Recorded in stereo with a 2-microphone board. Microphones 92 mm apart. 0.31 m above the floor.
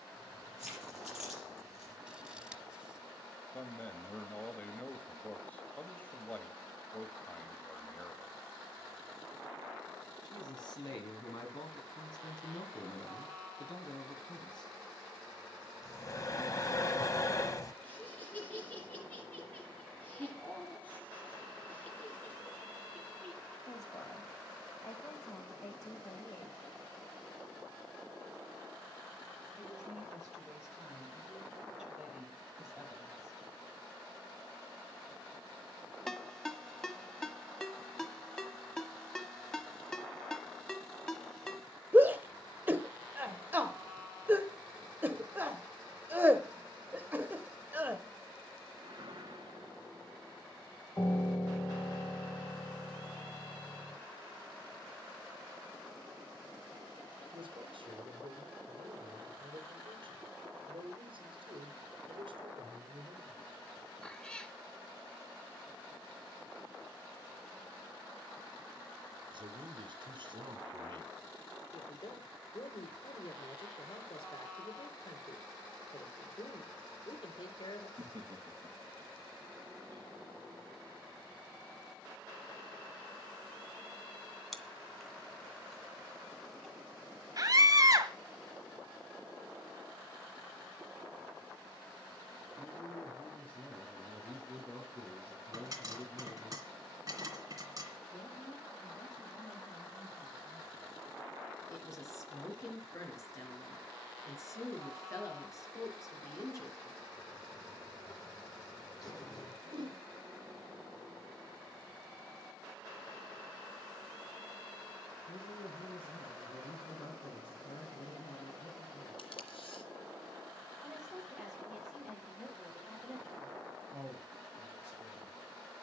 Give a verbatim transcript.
Some men learn all they know from books, others from life. Both kinds are narrow. She is a slave whom I bought at Constantinople, madam, the daughter of a prince. Hillsborough, April tenth, eighteen thirty-eight. It is needless to waste time in recapitulating his evidence. This boxer has been married legally to counter convention. There are reasons, too, for their stripping in the home. The wind is too strong for me. If we don't, we'll need plenty of magic to help us back to the dirt country. But if we do, we can take care of that. Using your harmless lad in all these good dark days of drought and old man. Don't we? I bet you one isn't having fun. It was a smoking furnace down there, and soon the fellow and his folks will be injured by it. Using your harmless lad in all these good dark days of drought and old man, I bet you one isn't. When I stopped to ask if he had seen anything noteworthy happen at the farm. Oh, he explained.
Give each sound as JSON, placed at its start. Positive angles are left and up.
{"t": 0.1, "sound": "keys jangling", "side_deg": -5, "distance_m": 6.0}
{"t": 2.1, "sound": "scissors", "side_deg": -10, "distance_m": 1.0}
{"t": 3.5, "sound": "a man speaking", "side_deg": 20, "distance_m": 1.2}
{"t": 10.2, "sound": "a man speaking", "side_deg": 55, "distance_m": 2.5}
{"t": 15.8, "sound": "breathing", "side_deg": 35, "distance_m": 0.8}
{"t": 17.8, "sound": "laughter", "side_deg": 20, "distance_m": 8.5}
{"t": 23.7, "sound": "a woman speaking", "side_deg": 40, "distance_m": 1.7}
{"t": 29.6, "sound": "a woman speaking", "side_deg": -5, "distance_m": 8.0}
{"t": 36.1, "sound": "a ringtone", "side_deg": 5, "distance_m": 1.0}
{"t": 41.9, "sound": "a shout", "side_deg": -20, "distance_m": 1.0}
{"t": 48.8, "sound": "a whoosh", "side_deg": -60, "distance_m": 1.9}
{"t": 51.0, "sound": "a piano", "side_deg": 30, "distance_m": 1.8}
{"t": 57.3, "sound": "a man speaking", "side_deg": -70, "distance_m": 3.0}
{"t": 64.0, "sound": "a cat meowing", "side_deg": 10, "distance_m": 1.3}
{"t": 69.3, "sound": "a man speaking", "side_deg": -65, "distance_m": 2.0}
{"t": 71.7, "sound": "a woman speaking", "side_deg": 65, "distance_m": 4.0}
{"t": 78.0, "sound": "laughter", "side_deg": -50, "distance_m": 3.0}
{"t": 84.5, "sound": "chewing", "side_deg": 5, "distance_m": 1.2}
{"t": 87.4, "sound": "a scream", "side_deg": -40, "distance_m": 1.8}
{"t": 92.6, "sound": "a man speaking", "side_deg": 15, "distance_m": 5.0}
{"t": 95.5, "sound": "a pop", "side_deg": -40, "distance_m": 3.0}
{"t": 98.1, "sound": "a woman speaking", "side_deg": 30, "distance_m": 6.5}
{"t": 101.7, "sound": "a woman speaking", "side_deg": 35, "distance_m": 4.0}
{"t": 107.2, "sound": "a buzzer", "side_deg": 40, "distance_m": 9.0}
{"t": 109.7, "sound": "a whoosh", "side_deg": -65, "distance_m": 1.6}
{"t": 115.3, "sound": "a man speaking", "side_deg": 70, "distance_m": 4.0}
{"t": 119.2, "sound": "tape being pulled", "side_deg": 75, "distance_m": 2.0}
{"t": 120.8, "sound": "a woman speaking", "side_deg": -5, "distance_m": 8.0}
{"t": 123.9, "sound": "a man speaking", "side_deg": -15, "distance_m": 6.0}